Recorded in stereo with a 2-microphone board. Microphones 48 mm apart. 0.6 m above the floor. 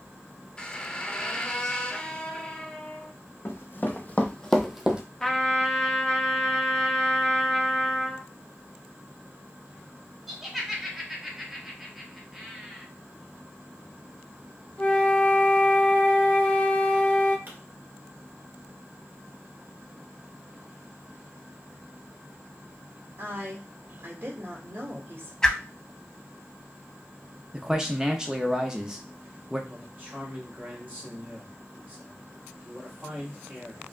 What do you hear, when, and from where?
0.6 s a squeak: 20° left (ahead or behind), 0.6 m
3.5 s running footsteps: 55° left (ahead or behind), 1.2 m; by 5.0 s 20° right (ahead or behind), 0.8 m
5.2 s a trumpet: 10° left (ahead or behind), 0.7 m
10.3 s laughter: centre (ahead or behind), 1.2 m
14.8 s a flute: 25° left (ahead or behind), 0.9 m
17.5 s a pop: 40° right (ahead or behind), 1.7 m
23.2 s a woman speaking: 50° right (ahead or behind), 1.7 m
25.4 s a whoosh: 10° left (ahead or behind), 0.5 m
27.5 s a man speaking: 10° right (ahead or behind), 0.6 m
29.7 s a man speaking: 35° right (ahead or behind), 1.5 m